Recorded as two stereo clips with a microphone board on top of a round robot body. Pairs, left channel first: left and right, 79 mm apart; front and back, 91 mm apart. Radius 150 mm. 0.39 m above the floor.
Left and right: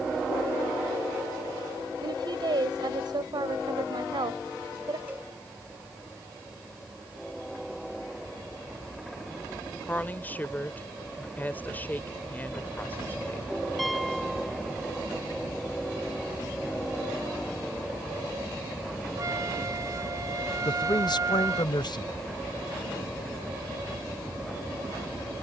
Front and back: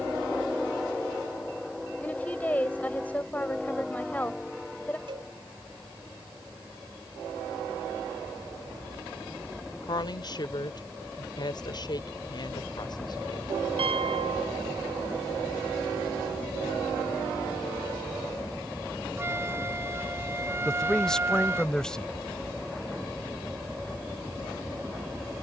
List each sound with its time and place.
2.0 s a woman speaking: 70° right
5.1 s a cowbell: 160° right
9.8 s a woman speaking: 25° left
13.8 s a piano: straight behind
19.2 s a flute: 125° right
20.6 s a man speaking: 80° left